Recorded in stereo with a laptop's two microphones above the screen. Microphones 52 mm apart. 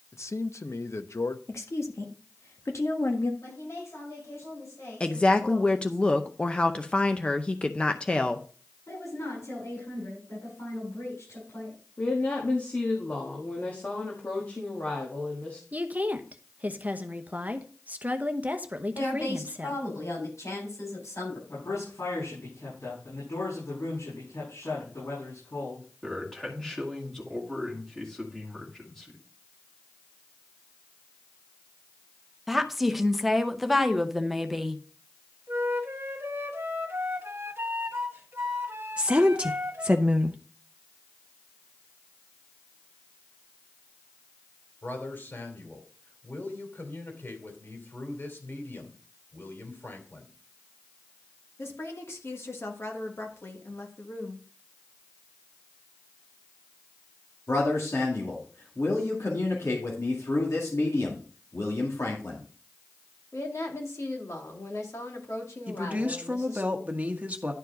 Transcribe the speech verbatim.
It seemed to me that George... Excuse me, but you know one real... But he makes all the occasional mistakes. Exactly where to look or how to find her, he could not tell. But it was not until eight hundred that the final breach took place. We had not been seated long when I saw an approaching arrival and Miss... You can't, his cousin replied, struggling desperately to free himself. They're based probably on the chances of summer. A brisk fire should be kept up, and the doors of the room should be kept shut if the weather is cold. There are ten shillings over in case of emergency. Perhaps you can say what the value of them may be. Seventy, said Moon. Brother Samuel, will you communicate with me through this medium? William Franklin. Miss Brayton excused herself rather abruptly and left the room. Brother Samuel, will you communicate with me through this medium? William Franklin. We had not been seated long when I saw an approaching arrival. He produced from a belt beneath his blouse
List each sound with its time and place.
0.1 s a man speaking: 65° left (ahead or behind), 0.7 m
1.5 s a woman speaking: 65° left (ahead or behind), 1.4 m
3.4 s a woman speaking: 75° left (ahead or behind), 4.5 m
5.0 s a woman speaking: 20° left (ahead or behind), 0.6 m
8.9 s a woman speaking: 75° left (ahead or behind), 6.5 m
12.0 s a woman speaking: 40° left (ahead or behind), 1.5 m
15.7 s a woman speaking: 30° right (ahead or behind), 0.8 m
18.9 s a woman speaking: 80° left, 5.5 m
21.5 s a man speaking: 80° left, 6 m
26.0 s a man speaking: 5° left (ahead or behind), 2 m
32.5 s a woman speaking: 5° right (ahead or behind), 0.6 m
35.5 s a flute: 50° right (ahead or behind), 1.6 m
39.0 s a woman speaking: 20° right (ahead or behind), 0.6 m
44.8 s a man speaking: 45° left (ahead or behind), 3 m
51.6 s a woman speaking: 55° left (ahead or behind), 1.5 m
57.5 s a man speaking: 65° left (ahead or behind), 1.9 m
63.3 s a woman speaking: 70° left (ahead or behind), 2 m
65.7 s a woman speaking: 25° right (ahead or behind), 1.4 m